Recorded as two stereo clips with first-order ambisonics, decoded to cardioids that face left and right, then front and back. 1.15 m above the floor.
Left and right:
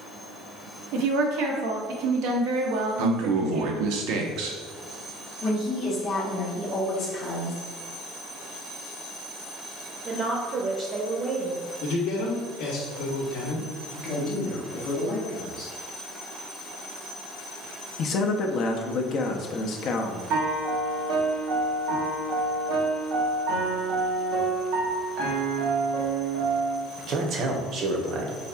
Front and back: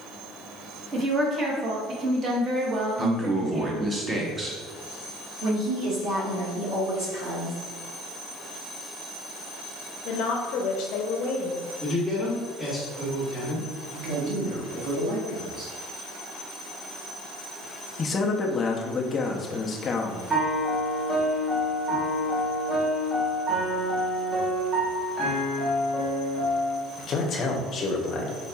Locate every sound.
0.9 s a woman speaking: 120° right, 0.9 m
3.0 s a man speaking: 105° right, 0.8 m
5.4 s a woman speaking: 155° left, 1.6 m
10.1 s a woman speaking: 25° right, 0.6 m
11.8 s a man speaking: 85° left, 0.9 m
13.9 s a man speaking: 145° left, 1.3 m
18.0 s a man speaking: 65° left, 0.5 m
20.3 s a piano: 105° right, 0.9 m
27.0 s a man speaking: 50° right, 0.8 m